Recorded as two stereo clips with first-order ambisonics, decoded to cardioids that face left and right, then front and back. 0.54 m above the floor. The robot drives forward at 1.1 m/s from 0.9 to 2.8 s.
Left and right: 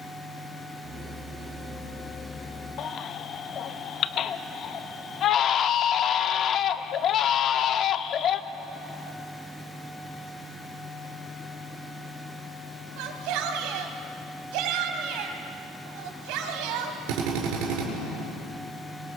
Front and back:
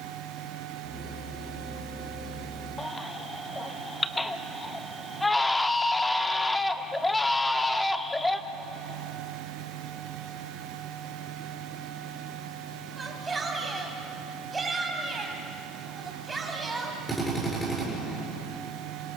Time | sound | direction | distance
2.8 | a baby crying | 75° left | 0.6 m
13.0 | a shout | 100° right | 3 m
17.1 | a drill | 90° right | 6.5 m